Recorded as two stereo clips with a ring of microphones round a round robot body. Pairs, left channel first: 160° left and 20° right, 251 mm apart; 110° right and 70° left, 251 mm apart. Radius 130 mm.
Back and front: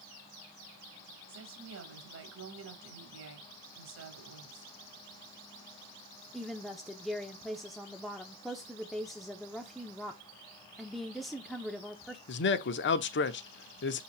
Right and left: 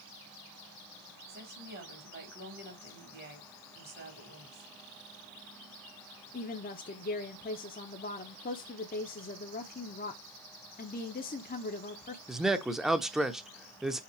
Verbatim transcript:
Set in the oven to bake long enough to heat the egg and serve at once. Even thus did Garion place us on the bottom, close to the bases of the rough-hewn rock, and being disencumbered of our purpose. His neck was outstretched, and his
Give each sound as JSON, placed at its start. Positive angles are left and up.
{"t": 1.3, "sound": "a woman speaking", "azimuth_deg": 15, "distance_m": 3.5}
{"t": 6.3, "sound": "a woman speaking", "azimuth_deg": -115, "distance_m": 0.9}
{"t": 12.3, "sound": "a man speaking", "azimuth_deg": 155, "distance_m": 0.9}